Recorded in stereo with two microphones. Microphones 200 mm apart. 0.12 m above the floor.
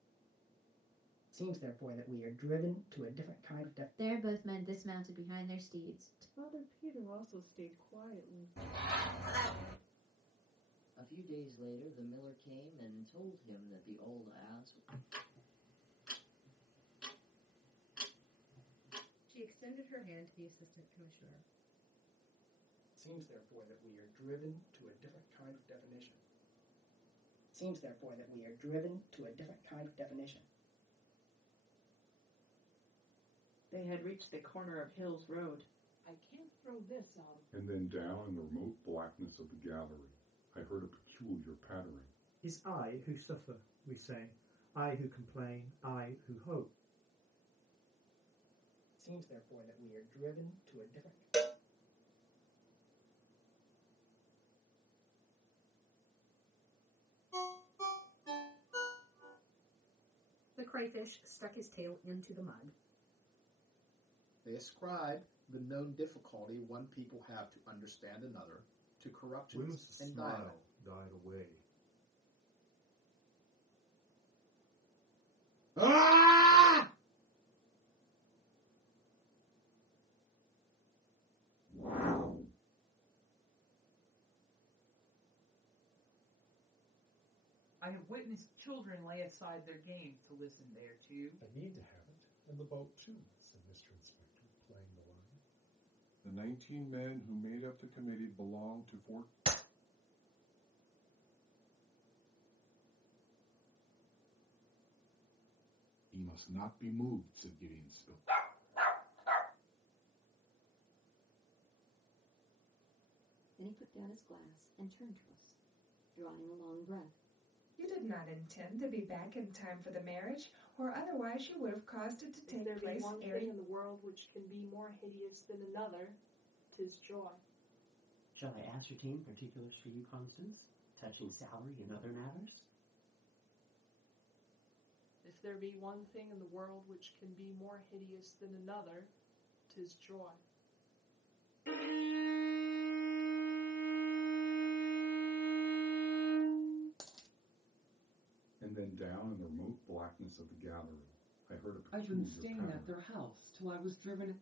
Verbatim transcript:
Seems, therefore, that we are driven to a different kind of death. There both men dismounted behind their steeds. Father Peter also stayed quietly. A few days later, the miller came and told him that the old ass... She extended her hand to the assistant commissioner. Seems, therefore, that we are driven to a different kind of definition. Seems, therefore, that we are driven to a different kind of definition. They had reached the corner of Hills Road. I can't throw this out. And then down in the remote blackness of the gallery, I heard a peculiar pattering. It's I who suffer, we say. I who complain, I who hope. Seems, therefore, that we are driven to a different... The crayfish stuck his tail into the mud. They ascribe the known difficulty one people have to understand another to corruptions and smile died away. Ah! I have witnessed children lay aside their games to listen thereto. I need to have it, and the boat too, said Mister Inspector, playing the line. The nineteen men who made up the committee belonged to Fort... He must not be moved, said Gideon Spilett. Then he put down his glass and turned to us, drawing a long breath. You did not intend to be back in time for the marriage, or otherwise you would have caused it to take there place. There be one thing in the world which can be more hideous than another, 'tis joy. Shall I ascertain particulars for you, Constance, touching salary and other matters? If there be one thing in the world which can be more hideous than another, 'tis joy. And then down in the remote blackness of the gallery, I heard a peculiar I'd been staying pattern. At their house till I was driven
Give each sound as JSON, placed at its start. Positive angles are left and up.
{"t": 1.3, "sound": "a man speaking", "side_deg": -20, "distance_m": 1.3}
{"t": 4.0, "sound": "a woman speaking", "side_deg": -20, "distance_m": 1.1}
{"t": 6.4, "sound": "a woman speaking", "side_deg": 30, "distance_m": 2.0}
{"t": 8.6, "sound": "a bird", "side_deg": 55, "distance_m": 2.0}
{"t": 11.0, "sound": "a man speaking", "side_deg": 25, "distance_m": 1.4}
{"t": 14.9, "sound": "ticking", "side_deg": 5, "distance_m": 1.3}
{"t": 19.3, "sound": "a woman speaking", "side_deg": -25, "distance_m": 1.3}
{"t": 23.0, "sound": "a man speaking", "side_deg": 0, "distance_m": 2.0}
{"t": 27.5, "sound": "a man speaking", "side_deg": 35, "distance_m": 2.5}
{"t": 33.7, "sound": "a woman speaking", "side_deg": 45, "distance_m": 1.5}
{"t": 36.0, "sound": "a woman speaking", "side_deg": 30, "distance_m": 1.8}
{"t": 37.5, "sound": "a man speaking", "side_deg": -10, "distance_m": 1.3}
{"t": 42.4, "sound": "a man speaking", "side_deg": -15, "distance_m": 1.1}
{"t": 49.0, "sound": "a man speaking", "side_deg": 50, "distance_m": 1.9}
{"t": 51.3, "sound": "a cowbell", "side_deg": 0, "distance_m": 0.6}
{"t": 57.3, "sound": "a ringtone", "side_deg": 15, "distance_m": 1.0}
{"t": 60.6, "sound": "a woman speaking", "side_deg": -15, "distance_m": 1.3}
{"t": 64.5, "sound": "a man speaking", "side_deg": 20, "distance_m": 1.2}
{"t": 69.5, "sound": "a man speaking", "side_deg": -20, "distance_m": 1.2}
{"t": 75.8, "sound": "a scream", "side_deg": -20, "distance_m": 1.7}
{"t": 81.7, "sound": "a whoosh", "side_deg": 30, "distance_m": 1.5}
{"t": 87.8, "sound": "a woman speaking", "side_deg": -15, "distance_m": 1.5}
{"t": 91.4, "sound": "a man speaking", "side_deg": 40, "distance_m": 2.5}
{"t": 96.2, "sound": "a man speaking", "side_deg": 30, "distance_m": 1.3}
{"t": 99.5, "sound": "a clap", "side_deg": -30, "distance_m": 1.4}
{"t": 106.1, "sound": "a man speaking", "side_deg": 30, "distance_m": 2.0}
{"t": 108.3, "sound": "a dog barking", "side_deg": 30, "distance_m": 1.7}
{"t": 113.6, "sound": "a woman speaking", "side_deg": 30, "distance_m": 2.0}
{"t": 117.8, "sound": "a woman speaking", "side_deg": 0, "distance_m": 2.0}
{"t": 122.5, "sound": "a woman speaking", "side_deg": 10, "distance_m": 2.0}
{"t": 128.3, "sound": "a woman speaking", "side_deg": -10, "distance_m": 1.5}
{"t": 135.2, "sound": "a woman speaking", "side_deg": 5, "distance_m": 1.2}
{"t": 141.7, "sound": "a violin", "side_deg": 65, "distance_m": 1.1}
{"t": 147.0, "sound": "a dropped coin", "side_deg": -5, "distance_m": 0.7}
{"t": 148.6, "sound": "a man speaking", "side_deg": 10, "distance_m": 1.9}
{"t": 151.9, "sound": "a woman speaking", "side_deg": -25, "distance_m": 1.4}